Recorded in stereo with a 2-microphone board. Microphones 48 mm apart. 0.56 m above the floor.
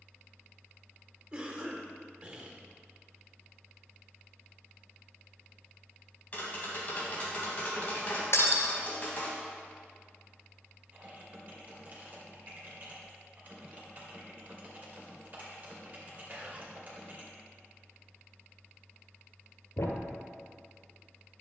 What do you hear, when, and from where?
1.3 s a cough: 25° right (ahead or behind), 1.6 m
6.3 s tapping: 35° left (ahead or behind), 2.5 m
8.3 s breaking glass: 75° left (ahead or behind), 1.3 m
10.9 s typing on a keyboard: 35° right (ahead or behind), 2 m
16.3 s whispering: 35° right (ahead or behind), 1.3 m
19.8 s a thud: 70° left (ahead or behind), 1.3 m